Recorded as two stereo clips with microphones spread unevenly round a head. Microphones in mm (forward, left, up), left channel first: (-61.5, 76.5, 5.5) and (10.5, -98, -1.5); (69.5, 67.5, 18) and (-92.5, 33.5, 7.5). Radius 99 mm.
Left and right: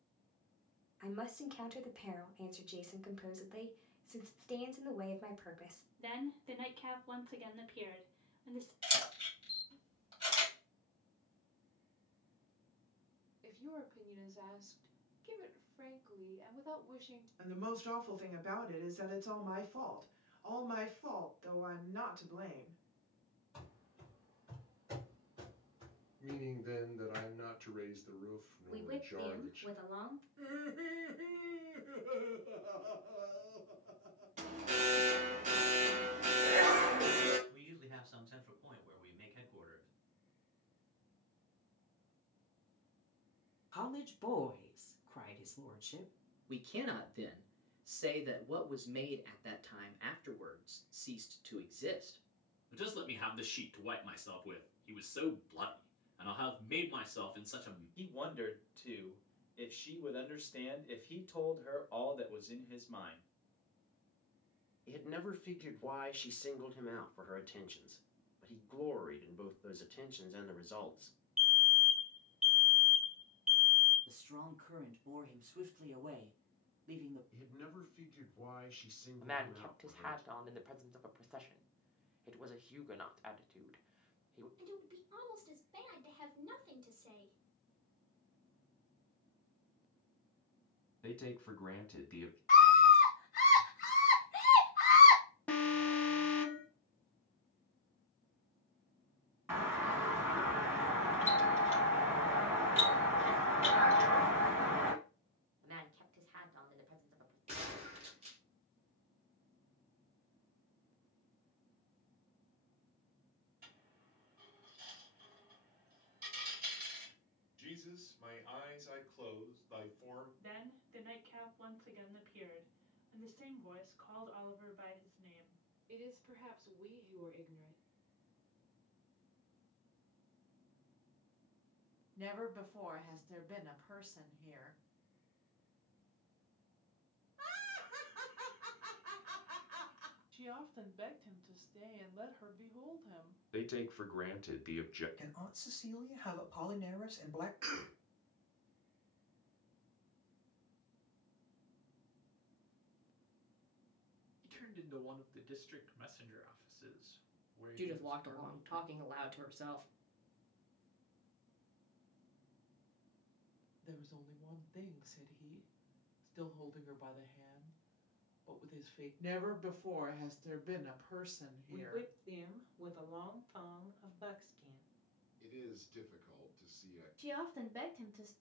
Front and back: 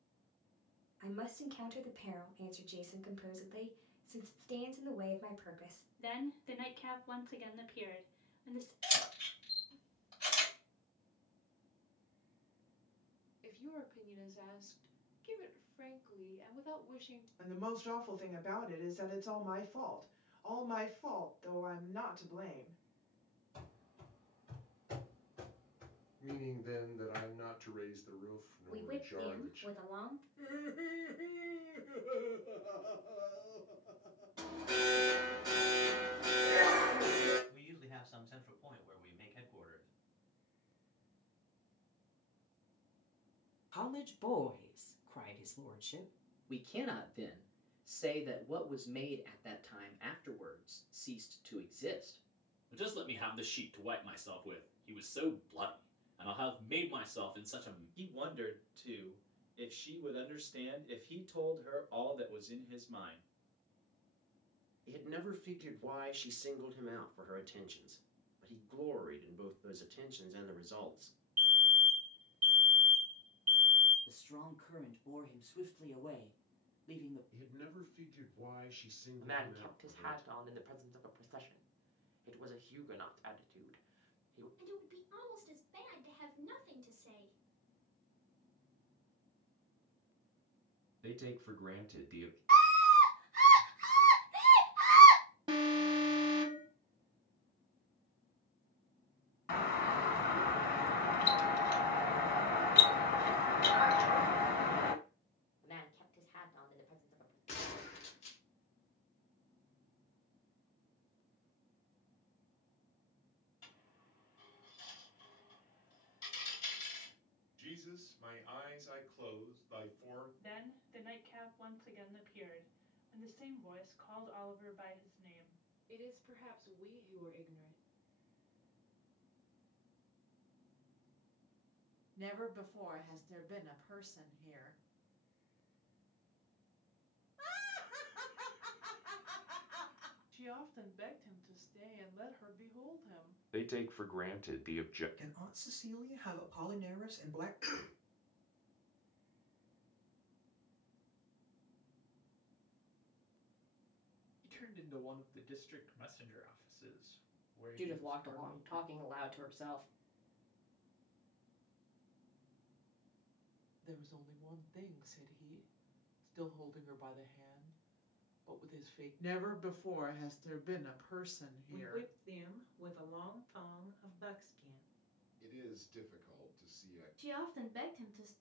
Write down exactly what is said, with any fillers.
"I must encounter the peril," answered Jason composedly, "since it stands in the way of my purpose." Then the nightcap once again appeared, and the... If your opinion is asked, give it frankly and without wishing to... And the most awful thing about it is that it's all my fault. All my fault, though I'm not to blame. Meaning then that I'm not to raise the roof nor we whip jar in the ch- with a long... We usually have some central point where we make headquarters. "College boys," cried his lordship. "We cannot, then, say that what was made at that time afterwards ceased to exist." "Just let me have the sheet to wipe myself with. He was so bloody, and I'll have made myself in such a..." He wondered, too, if she would understand if he told her all that was in his mind. He had never figured why she singled him out for her attentions, but he gloried in both those attentions and the results. The strong current bore him swiftly away, leaving the... He had never figured why she singled him out. A man kept his hat on in the presence of a procession. It was a Huguenot attitude. He w- and it would be almost as bad to have nothing to say. They take for granted the... kept his hat on in the presence of a... Jesus, my eyes I close, thy form... Then the nightcap once again appeared, and the same voice called Oliver by his name. It is perhaps we who are ignorant. Never before has there been a person here. She often begged him to stay and let her behold him. They take for granted the object... Can Aunt Cecilia have Apollinaris and Black... He turned into one of the district messenger offices, where Judith walked along, talking aloud to herself. "There is only one thing," said he, still holding her by the hand, but with his face... Never before has there been a person here. We whipped them with a long thong of buckskin. It is difficult to see a... She often begged him to...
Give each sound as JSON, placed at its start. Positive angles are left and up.
{"t": 1.0, "sound": "a woman speaking", "azimuth_deg": -155, "distance_m": 1.0}
{"t": 6.0, "sound": "a woman speaking", "azimuth_deg": -10, "distance_m": 0.7}
{"t": 8.8, "sound": "a camera shutter", "azimuth_deg": -110, "distance_m": 1.7}
{"t": 13.4, "sound": "a woman speaking", "azimuth_deg": 0, "distance_m": 0.7}
{"t": 17.4, "sound": "a woman speaking", "azimuth_deg": -75, "distance_m": 1.2}
{"t": 23.5, "sound": "running footsteps", "azimuth_deg": -160, "distance_m": 1.9}
{"t": 26.2, "sound": "a man speaking", "azimuth_deg": -40, "distance_m": 1.3}
{"t": 28.7, "sound": "a woman speaking", "azimuth_deg": -85, "distance_m": 1.0}
{"t": 30.4, "sound": "laughter", "azimuth_deg": -55, "distance_m": 0.9}
{"t": 34.4, "sound": "an alarm", "azimuth_deg": -105, "distance_m": 0.5}
{"t": 37.5, "sound": "a man speaking", "azimuth_deg": -75, "distance_m": 1.7}
{"t": 43.7, "sound": "a woman speaking", "azimuth_deg": 50, "distance_m": 0.5}
{"t": 46.5, "sound": "a man speaking", "azimuth_deg": -90, "distance_m": 0.8}
{"t": 52.7, "sound": "a man speaking", "azimuth_deg": 140, "distance_m": 1.1}
{"t": 58.0, "sound": "a man speaking", "azimuth_deg": -165, "distance_m": 0.9}
{"t": 64.9, "sound": "a man speaking", "azimuth_deg": -165, "distance_m": 0.8}
{"t": 71.4, "sound": "a fire alarm", "azimuth_deg": -155, "distance_m": 1.2}
{"t": 74.1, "sound": "a man speaking", "azimuth_deg": -35, "distance_m": 0.6}
{"t": 77.3, "sound": "a man speaking", "azimuth_deg": -175, "distance_m": 1.5}
{"t": 79.2, "sound": "a woman speaking", "azimuth_deg": -155, "distance_m": 0.6}
{"t": 84.6, "sound": "a woman speaking", "azimuth_deg": -135, "distance_m": 1.0}
{"t": 91.0, "sound": "a man speaking", "azimuth_deg": -165, "distance_m": 1.5}
{"t": 92.5, "sound": "a scream", "azimuth_deg": 160, "distance_m": 1.1}
{"t": 95.5, "sound": "an alarm", "azimuth_deg": -170, "distance_m": 0.5}
{"t": 99.5, "sound": "a doorbell", "azimuth_deg": 5, "distance_m": 0.9}
{"t": 105.6, "sound": "a woman speaking", "azimuth_deg": -50, "distance_m": 0.9}
{"t": 107.5, "sound": "a gunshot", "azimuth_deg": -20, "distance_m": 0.7}
{"t": 113.6, "sound": "a dropped coin", "azimuth_deg": -40, "distance_m": 1.8}
{"t": 117.6, "sound": "a man speaking", "azimuth_deg": -155, "distance_m": 1.2}
{"t": 120.4, "sound": "a woman speaking", "azimuth_deg": -80, "distance_m": 1.5}
{"t": 125.9, "sound": "a woman speaking", "azimuth_deg": -105, "distance_m": 1.0}
{"t": 132.2, "sound": "a woman speaking", "azimuth_deg": -150, "distance_m": 0.8}
{"t": 137.4, "sound": "laughter", "azimuth_deg": -75, "distance_m": 1.6}
{"t": 140.3, "sound": "a woman speaking", "azimuth_deg": -130, "distance_m": 0.6}
{"t": 143.5, "sound": "a man speaking", "azimuth_deg": 90, "distance_m": 0.7}
{"t": 145.2, "sound": "a man speaking", "azimuth_deg": -165, "distance_m": 1.4}
{"t": 147.6, "sound": "a cough", "azimuth_deg": -50, "distance_m": 0.7}
{"t": 154.4, "sound": "a man speaking", "azimuth_deg": -65, "distance_m": 1.5}
{"t": 157.8, "sound": "a woman speaking", "azimuth_deg": -80, "distance_m": 0.6}
{"t": 163.8, "sound": "a woman speaking", "azimuth_deg": 165, "distance_m": 1.0}
{"t": 169.2, "sound": "a woman speaking", "azimuth_deg": -15, "distance_m": 0.7}
{"t": 171.7, "sound": "a woman speaking", "azimuth_deg": -130, "distance_m": 0.9}
{"t": 175.4, "sound": "a man speaking", "azimuth_deg": -85, "distance_m": 1.6}
{"t": 177.2, "sound": "a woman speaking", "azimuth_deg": -145, "distance_m": 0.6}